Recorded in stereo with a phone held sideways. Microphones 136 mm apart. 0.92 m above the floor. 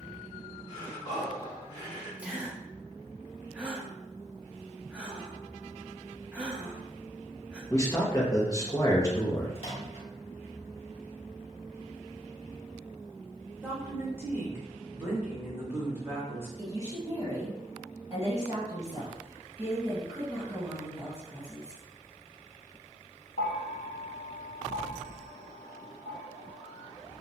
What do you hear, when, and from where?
0.7 s breathing: 30° left (ahead or behind), 1.3 m
2.2 s a gasp: 10° right (ahead or behind), 0.5 m
7.7 s a man speaking: 25° left (ahead or behind), 0.6 m
9.6 s a microwave: 45° left (ahead or behind), 0.9 m
13.6 s a woman speaking: 15° right (ahead or behind), 1.1 m
16.6 s a woman speaking: 25° right (ahead or behind), 1.4 m
23.4 s a bell: 75° left (ahead or behind), 0.6 m